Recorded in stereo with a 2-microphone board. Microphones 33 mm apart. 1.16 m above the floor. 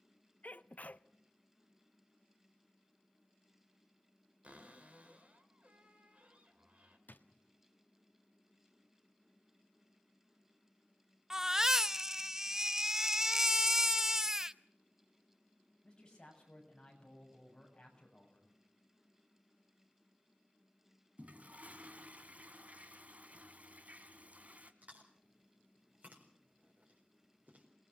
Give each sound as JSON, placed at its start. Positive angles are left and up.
{"t": 0.4, "sound": "a sneeze", "side_deg": 55, "distance_m": 0.7}
{"t": 4.4, "sound": "a cupboard door", "side_deg": -35, "distance_m": 3.0}
{"t": 7.1, "sound": "a drawer", "side_deg": 70, "distance_m": 1.4}
{"t": 11.3, "sound": "a baby crying", "side_deg": -10, "distance_m": 0.6}
{"t": 15.8, "sound": "a man speaking", "side_deg": 25, "distance_m": 7.0}
{"t": 21.2, "sound": "a toilet flushing", "side_deg": -45, "distance_m": 1.5}
{"t": 24.8, "sound": "chewing", "side_deg": -55, "distance_m": 4.5}